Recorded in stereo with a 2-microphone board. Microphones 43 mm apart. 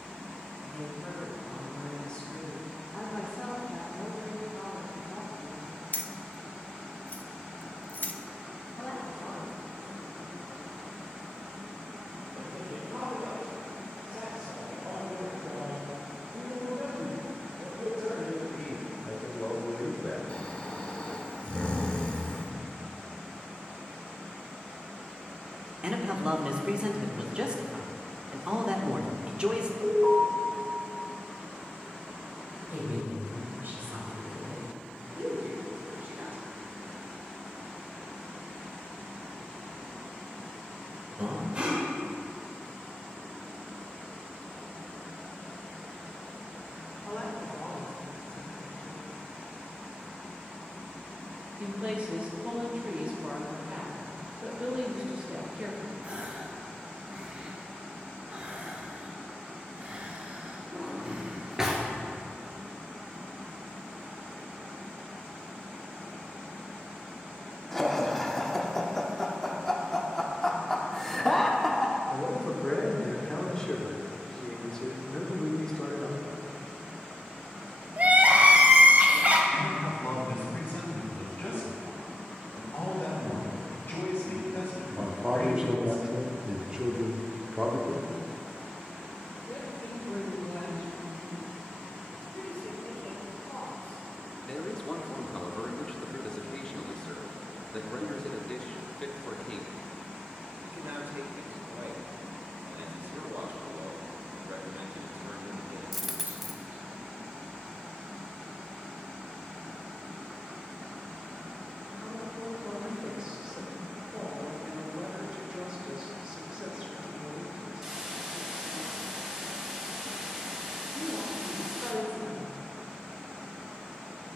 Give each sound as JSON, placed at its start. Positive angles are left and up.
{"t": 0.7, "sound": "a woman speaking", "side_deg": 30, "distance_m": 2.5}
{"t": 2.9, "sound": "a woman speaking", "side_deg": 15, "distance_m": 1.0}
{"t": 5.9, "sound": "keys jangling", "side_deg": 45, "distance_m": 0.5}
{"t": 8.8, "sound": "a woman speaking", "side_deg": 40, "distance_m": 2.5}
{"t": 12.3, "sound": "a man speaking", "side_deg": -40, "distance_m": 1.8}
{"t": 18.5, "sound": "a man speaking", "side_deg": 15, "distance_m": 1.5}
{"t": 20.3, "sound": "snoring", "side_deg": 30, "distance_m": 0.9}
{"t": 25.8, "sound": "a man speaking", "side_deg": -25, "distance_m": 0.9}
{"t": 29.8, "sound": "an alarm", "side_deg": -10, "distance_m": 3.0}
{"t": 32.6, "sound": "a woman speaking", "side_deg": -60, "distance_m": 2.5}
{"t": 35.1, "sound": "a man speaking", "side_deg": -50, "distance_m": 2.5}
{"t": 41.2, "sound": "breathing", "side_deg": -30, "distance_m": 1.4}
{"t": 47.0, "sound": "a woman speaking", "side_deg": 25, "distance_m": 1.6}
{"t": 51.6, "sound": "a woman speaking", "side_deg": -30, "distance_m": 2.0}
{"t": 56.0, "sound": "a gasp", "side_deg": -30, "distance_m": 0.9}
{"t": 60.7, "sound": "a drawer", "side_deg": -15, "distance_m": 1.8}
{"t": 67.7, "sound": "laughter", "side_deg": 10, "distance_m": 0.9}
{"t": 72.1, "sound": "a man speaking", "side_deg": 15, "distance_m": 1.3}
{"t": 78.0, "sound": "crying", "side_deg": -40, "distance_m": 1.0}
{"t": 79.5, "sound": "a man speaking", "side_deg": 60, "distance_m": 2.5}
{"t": 85.0, "sound": "a man speaking", "side_deg": -20, "distance_m": 0.6}
{"t": 89.5, "sound": "a woman speaking", "side_deg": 50, "distance_m": 1.8}
{"t": 92.3, "sound": "a woman speaking", "side_deg": 45, "distance_m": 1.9}
{"t": 94.4, "sound": "a man speaking", "side_deg": 20, "distance_m": 0.7}
{"t": 100.6, "sound": "a man speaking", "side_deg": -60, "distance_m": 1.5}
{"t": 105.9, "sound": "a dropped coin", "side_deg": -5, "distance_m": 0.7}
{"t": 112.0, "sound": "a woman speaking", "side_deg": -20, "distance_m": 1.7}
{"t": 117.8, "sound": "a hiss", "side_deg": -15, "distance_m": 1.6}
{"t": 120.9, "sound": "a woman speaking", "side_deg": 45, "distance_m": 1.4}